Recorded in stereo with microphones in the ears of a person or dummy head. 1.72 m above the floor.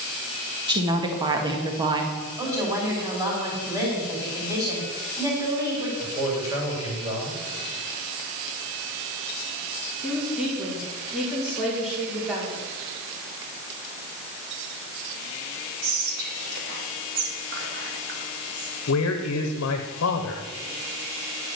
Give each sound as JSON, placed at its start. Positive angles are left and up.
{"t": 0.7, "sound": "a woman speaking", "side_deg": -25, "distance_m": 2.0}
{"t": 2.4, "sound": "a woman speaking", "side_deg": -15, "distance_m": 6.0}
{"t": 6.0, "sound": "a man speaking", "side_deg": -20, "distance_m": 6.0}
{"t": 10.0, "sound": "a woman speaking", "side_deg": -5, "distance_m": 4.5}
{"t": 15.8, "sound": "whispering", "side_deg": -55, "distance_m": 2.5}
{"t": 18.9, "sound": "a man speaking", "side_deg": 65, "distance_m": 1.2}